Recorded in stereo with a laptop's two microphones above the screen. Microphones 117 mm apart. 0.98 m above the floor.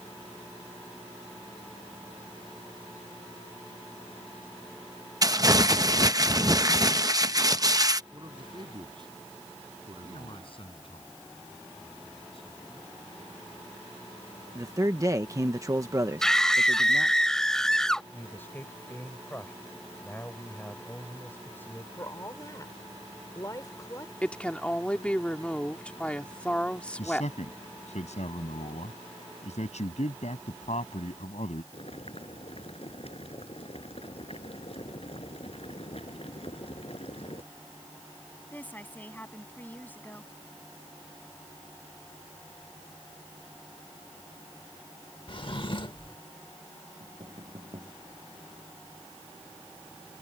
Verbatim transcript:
The third day came the Trolls brothers, but they did not. We've escaped being crushed. Now we have only asphyxia. For all that, life collects. It can only be removed by a thorough sweat. The second, said Savonarola, is that you give back the property of others. This, I say, happened three years ago.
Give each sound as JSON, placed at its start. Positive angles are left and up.
{"t": 5.2, "sound": "crumpling", "side_deg": -30}
{"t": 8.1, "sound": "a man speaking", "side_deg": -45}
{"t": 10.0, "sound": "a man speaking", "side_deg": 50}
{"t": 14.6, "sound": "a man speaking", "side_deg": -30}
{"t": 16.2, "sound": "a scream", "side_deg": 5}
{"t": 18.1, "sound": "a man speaking", "side_deg": 20}
{"t": 22.0, "sound": "a woman speaking", "side_deg": 30}
{"t": 24.2, "sound": "a woman speaking", "side_deg": 10}
{"t": 27.0, "sound": "a man speaking", "side_deg": 80}
{"t": 31.7, "sound": "boiling", "side_deg": 60}
{"t": 38.5, "sound": "a woman speaking", "side_deg": 15}
{"t": 45.3, "sound": "a drawer", "side_deg": 45}
{"t": 47.0, "sound": "knocking", "side_deg": -45}